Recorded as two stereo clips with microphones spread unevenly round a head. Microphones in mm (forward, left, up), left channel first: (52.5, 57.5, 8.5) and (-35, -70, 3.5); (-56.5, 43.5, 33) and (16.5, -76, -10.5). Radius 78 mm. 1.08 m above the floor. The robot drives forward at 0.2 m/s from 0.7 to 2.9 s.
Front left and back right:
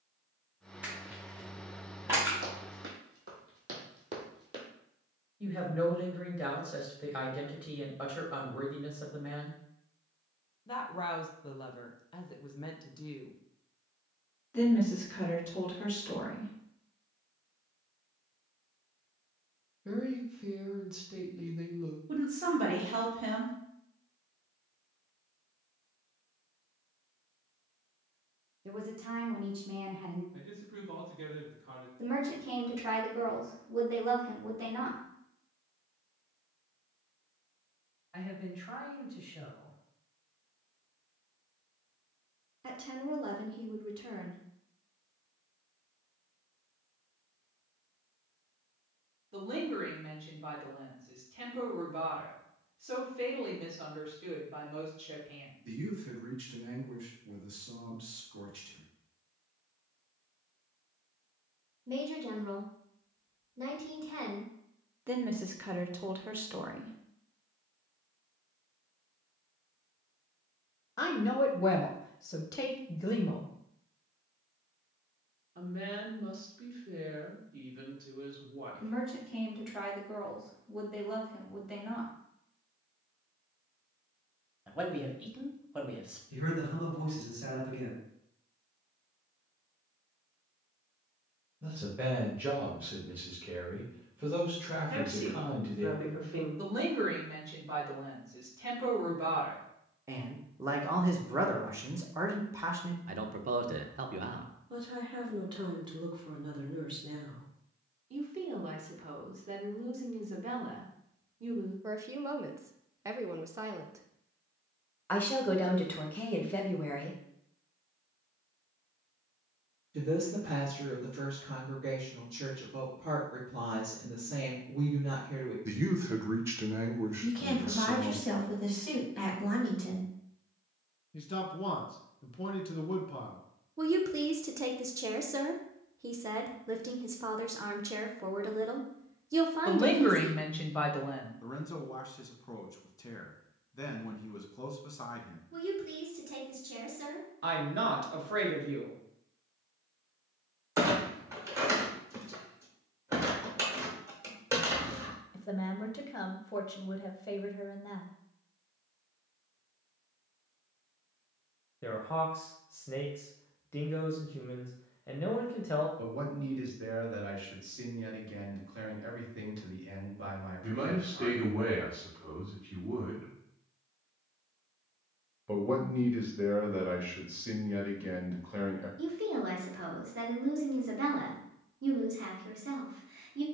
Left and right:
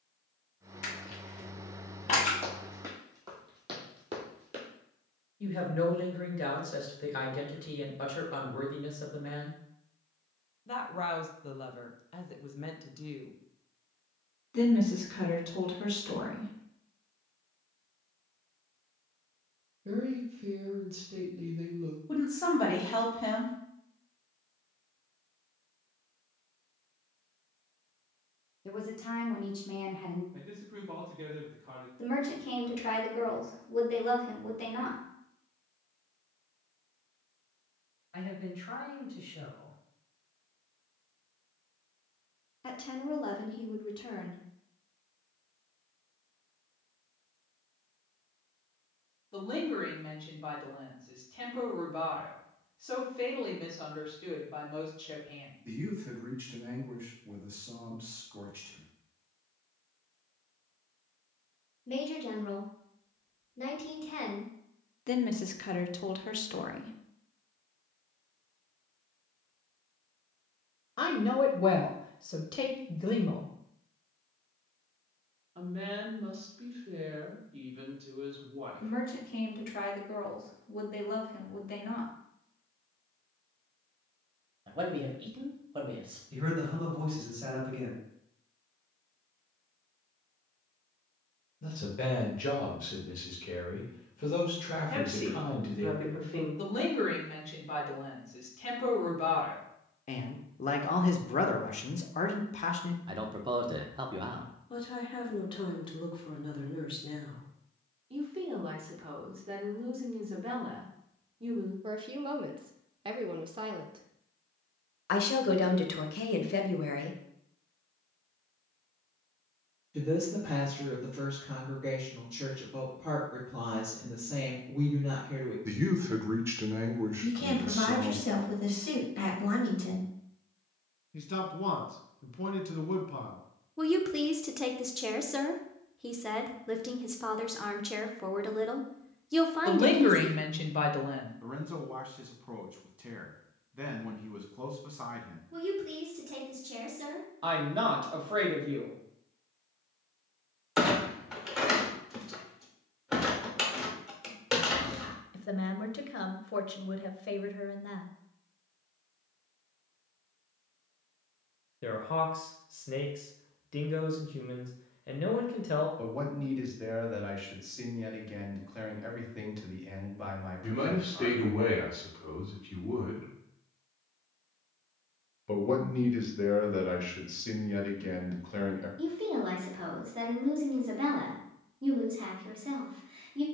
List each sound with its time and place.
0.8 s crushing: 155° left, 1.1 m; by 2.3 s 160° left, 1.3 m
2.4 s running footsteps: 140° right, 2 m; by 4.7 s 75° right, 1.3 m
5.4 s a woman speaking: 155° left, 1.4 m
10.7 s a woman speaking: 80° left, 0.5 m
14.5 s a woman speaking: 135° left, 1.8 m
19.9 s a woman speaking: 40° right, 0.7 m
22.1 s a woman speaking: 170° right, 1.3 m
28.6 s a woman speaking: 170° right, 0.7 m
30.3 s a man speaking: 120° right, 1.3 m
32.0 s a woman speaking: 165° left, 1.3 m
38.1 s a man speaking: 150° left, 2 m
42.6 s a woman speaking: 175° right, 1.0 m
49.3 s a woman speaking: 175° right, 1.7 m
55.6 s a man speaking: 135° right, 1.6 m
61.9 s a woman speaking: 165° left, 1.0 m
65.1 s a woman speaking: 160° left, 0.6 m
71.0 s a woman speaking: 75° left, 0.5 m
75.5 s a woman speaking: 95° right, 1.2 m
78.8 s a woman speaking: 150° left, 1.4 m
84.7 s a man speaking: 45° right, 1.0 m
86.3 s a man speaking: 110° right, 2.5 m
91.6 s a man speaking: 155° left, 1.2 m
94.9 s a woman speaking: 175° left, 2.5 m
96.6 s a woman speaking: 165° left, 1.3 m
100.1 s a man speaking: 165° left, 0.8 m
103.1 s a man speaking: 95° right, 0.6 m
104.7 s a woman speaking: 175° right, 1.0 m
108.1 s a woman speaking: 85° right, 1.1 m
111.8 s a woman speaking: 60° right, 0.5 m
115.1 s a woman speaking: 135° left, 0.8 m
119.9 s a woman speaking: 140° right, 1.8 m
125.7 s a man speaking: 65° right, 0.6 m
127.2 s a woman speaking: 145° left, 1.5 m
131.1 s a man speaking: 90° left, 0.8 m
133.8 s a woman speaking: 95° right, 0.6 m
139.7 s a woman speaking: 135° left, 0.6 m
141.4 s a man speaking: 5° right, 0.7 m
145.5 s a woman speaking: 95° right, 1.7 m
147.4 s a woman speaking: 110° right, 1.1 m
150.8 s a clunk: straight behind, 0.8 m
155.3 s a woman speaking: 125° left, 0.6 m
161.8 s a man speaking: 125° left, 0.6 m
166.0 s a man speaking: 145° right, 1.4 m
170.6 s a man speaking: 160° right, 2 m
175.5 s a man speaking: 155° left, 1.1 m
179.0 s a woman speaking: 105° right, 1.4 m